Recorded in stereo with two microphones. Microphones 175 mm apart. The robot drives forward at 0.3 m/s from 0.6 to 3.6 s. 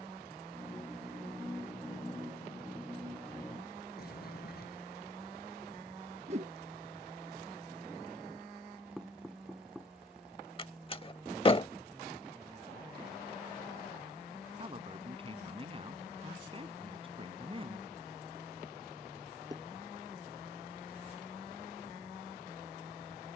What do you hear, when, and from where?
4.0 s a sliding door: 65° left (ahead or behind)
6.3 s a whoosh: 40° right (ahead or behind)
9.0 s knocking: centre (ahead or behind)
10.6 s a door slam: 30° left (ahead or behind)
14.6 s a man speaking: 35° right (ahead or behind)
19.5 s dishes clattering: 25° right (ahead or behind)